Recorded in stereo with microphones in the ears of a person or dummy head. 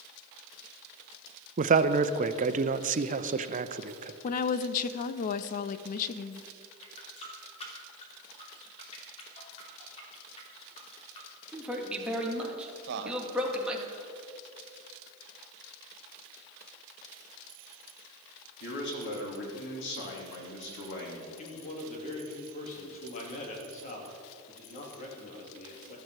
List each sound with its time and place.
1.6 s a man speaking: 40° right (ahead or behind), 0.7 m
4.2 s a woman speaking: 45° left (ahead or behind), 0.6 m
6.8 s a running tap: 35° left (ahead or behind), 3 m
11.5 s a man speaking: 5° right (ahead or behind), 2.5 m
12.9 s a man speaking: 65° right (ahead or behind), 1.4 m
18.6 s a man speaking: 65° left (ahead or behind), 3 m
21.4 s a man speaking: 40° left (ahead or behind), 3.5 m